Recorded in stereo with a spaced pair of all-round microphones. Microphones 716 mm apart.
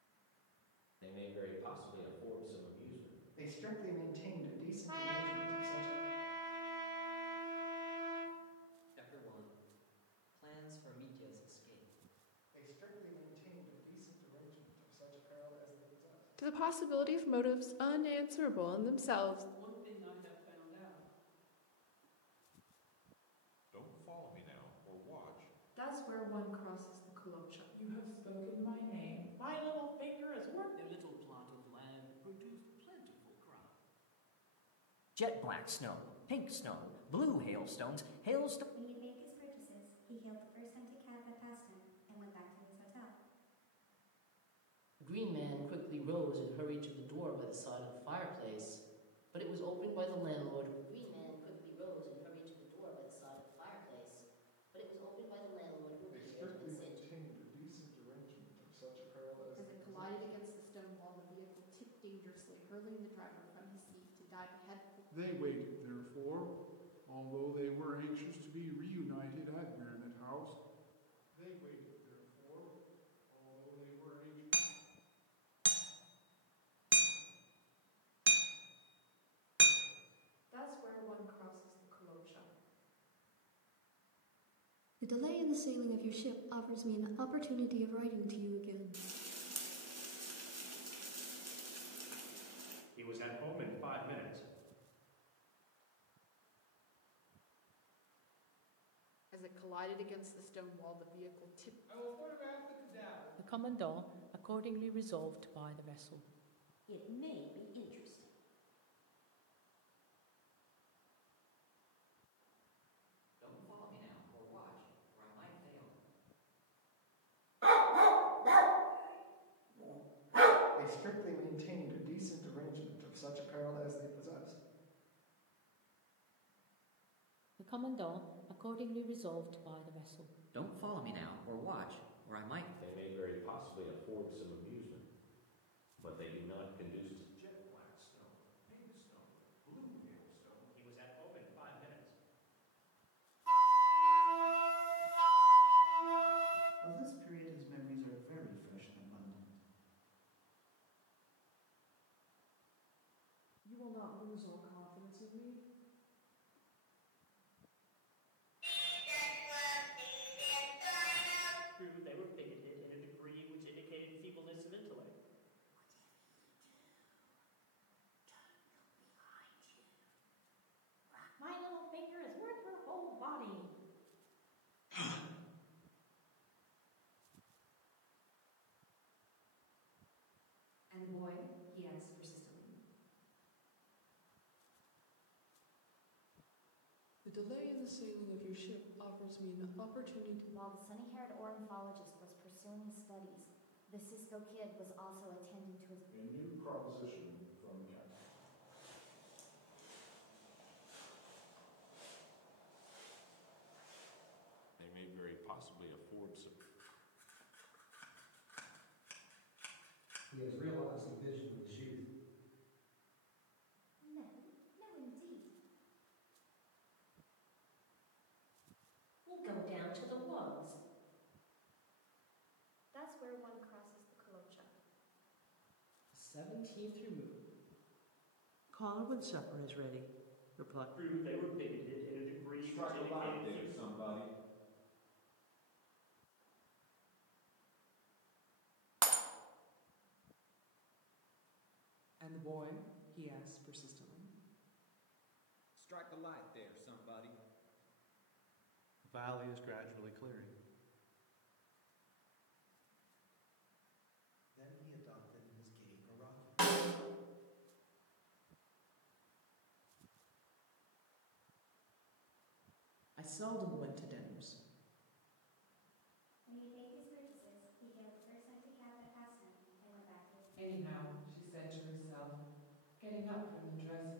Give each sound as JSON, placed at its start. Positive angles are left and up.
{"t": 1.0, "sound": "a man speaking", "side_deg": 30, "distance_m": 1.3}
{"t": 3.4, "sound": "a man speaking", "side_deg": 15, "distance_m": 3.5}
{"t": 4.9, "sound": "a trumpet", "side_deg": -5, "distance_m": 1.0}
{"t": 9.0, "sound": "a man speaking", "side_deg": 35, "distance_m": 2.0}
{"t": 12.5, "sound": "a man speaking", "side_deg": 60, "distance_m": 3.0}
{"t": 16.4, "sound": "a woman speaking", "side_deg": 70, "distance_m": 0.6}
{"t": 19.5, "sound": "a woman speaking", "side_deg": -10, "distance_m": 2.5}
{"t": 23.7, "sound": "a man speaking", "side_deg": 60, "distance_m": 1.1}
{"t": 25.8, "sound": "a woman speaking", "side_deg": 20, "distance_m": 1.6}
{"t": 27.7, "sound": "a woman speaking", "side_deg": 75, "distance_m": 2.5}
{"t": 29.4, "sound": "a woman speaking", "side_deg": 75, "distance_m": 1.9}
{"t": 30.8, "sound": "a man speaking", "side_deg": -30, "distance_m": 1.2}
{"t": 35.2, "sound": "a man speaking", "side_deg": 45, "distance_m": 0.5}
{"t": 38.7, "sound": "a woman speaking", "side_deg": -25, "distance_m": 2.5}
{"t": 45.0, "sound": "a woman speaking", "side_deg": -70, "distance_m": 1.4}
{"t": 50.8, "sound": "a woman speaking", "side_deg": 80, "distance_m": 2.5}
{"t": 56.1, "sound": "a man speaking", "side_deg": -10, "distance_m": 1.7}
{"t": 59.6, "sound": "a woman speaking", "side_deg": 5, "distance_m": 1.7}
{"t": 65.1, "sound": "a man speaking", "side_deg": -20, "distance_m": 0.9}
{"t": 71.3, "sound": "a man speaking", "side_deg": 65, "distance_m": 3.0}
{"t": 74.5, "sound": "hammering", "side_deg": -20, "distance_m": 0.5}
{"t": 80.5, "sound": "a woman speaking", "side_deg": 65, "distance_m": 3.0}
{"t": 85.0, "sound": "a woman speaking", "side_deg": -25, "distance_m": 0.6}
{"t": 88.9, "sound": "frying", "side_deg": -20, "distance_m": 1.2}
{"t": 93.0, "sound": "a man speaking", "side_deg": -25, "distance_m": 1.7}
{"t": 99.3, "sound": "a woman speaking", "side_deg": 75, "distance_m": 0.8}
{"t": 101.9, "sound": "a woman speaking", "side_deg": 60, "distance_m": 3.5}
{"t": 103.4, "sound": "a woman speaking", "side_deg": -55, "distance_m": 0.5}
{"t": 106.9, "sound": "a woman speaking", "side_deg": 30, "distance_m": 0.6}
{"t": 113.4, "sound": "a man speaking", "side_deg": 85, "distance_m": 4.5}
{"t": 117.6, "sound": "a dog barking", "side_deg": -15, "distance_m": 0.9}
{"t": 120.8, "sound": "a man speaking", "side_deg": 5, "distance_m": 2.5}
{"t": 127.6, "sound": "a woman speaking", "side_deg": -10, "distance_m": 0.6}
{"t": 130.5, "sound": "a man speaking", "side_deg": -20, "distance_m": 0.7}
{"t": 132.8, "sound": "a man speaking", "side_deg": 80, "distance_m": 1.0}
{"t": 137.4, "sound": "a man speaking", "side_deg": 40, "distance_m": 4.0}
{"t": 140.8, "sound": "a man speaking", "side_deg": 75, "distance_m": 2.5}
{"t": 143.5, "sound": "a flute", "side_deg": -30, "distance_m": 1.3}
{"t": 146.8, "sound": "a man speaking", "side_deg": -25, "distance_m": 2.0}
{"t": 153.7, "sound": "a woman speaking", "side_deg": 15, "distance_m": 0.7}
{"t": 158.6, "sound": "singing", "side_deg": 45, "distance_m": 2.5}
{"t": 161.8, "sound": "a man speaking", "side_deg": 55, "distance_m": 1.7}
{"t": 165.8, "sound": "whispering", "side_deg": -85, "distance_m": 0.8}
{"t": 171.4, "sound": "a woman speaking", "side_deg": -10, "distance_m": 1.4}
{"t": 174.9, "sound": "a gasp", "side_deg": 30, "distance_m": 0.7}
{"t": 180.9, "sound": "a woman speaking", "side_deg": 35, "distance_m": 4.5}
{"t": 187.2, "sound": "a woman speaking", "side_deg": 60, "distance_m": 1.2}
{"t": 190.5, "sound": "a woman speaking", "side_deg": 0, "distance_m": 1.6}
{"t": 196.1, "sound": "a man speaking", "side_deg": 65, "distance_m": 3.0}
{"t": 198.1, "sound": "footsteps", "side_deg": -5, "distance_m": 3.0}
{"t": 204.8, "sound": "a man speaking", "side_deg": 35, "distance_m": 0.6}
{"t": 206.6, "sound": "scissors", "side_deg": 5, "distance_m": 1.4}
{"t": 210.3, "sound": "a man speaking", "side_deg": 60, "distance_m": 4.0}
{"t": 214.0, "sound": "a woman speaking", "side_deg": 5, "distance_m": 1.7}
{"t": 219.3, "sound": "a woman speaking", "side_deg": 85, "distance_m": 4.5}
{"t": 222.9, "sound": "a woman speaking", "side_deg": -55, "distance_m": 1.4}
{"t": 226.1, "sound": "a man speaking", "side_deg": 15, "distance_m": 1.0}
{"t": 228.7, "sound": "a woman speaking", "side_deg": -25, "distance_m": 0.6}
{"t": 231.0, "sound": "a man speaking", "side_deg": 80, "distance_m": 3.5}
{"t": 232.6, "sound": "a man speaking", "side_deg": 5, "distance_m": 1.8}
{"t": 239.0, "sound": "breaking glass", "side_deg": -25, "distance_m": 0.8}
{"t": 242.2, "sound": "a woman speaking", "side_deg": -5, "distance_m": 1.1}
{"t": 245.8, "sound": "a man speaking", "side_deg": 15, "distance_m": 0.9}
{"t": 249.0, "sound": "a man speaking", "side_deg": -40, "distance_m": 0.6}
{"t": 254.5, "sound": "a man speaking", "side_deg": 55, "distance_m": 1.7}
{"t": 256.6, "sound": "a snare drum", "side_deg": -30, "distance_m": 1.3}
{"t": 263.2, "sound": "a woman speaking", "side_deg": -15, "distance_m": 1.2}
{"t": 266.5, "sound": "a woman speaking", "side_deg": 45, "distance_m": 3.0}
{"t": 270.6, "sound": "a woman speaking", "side_deg": 50, "distance_m": 3.5}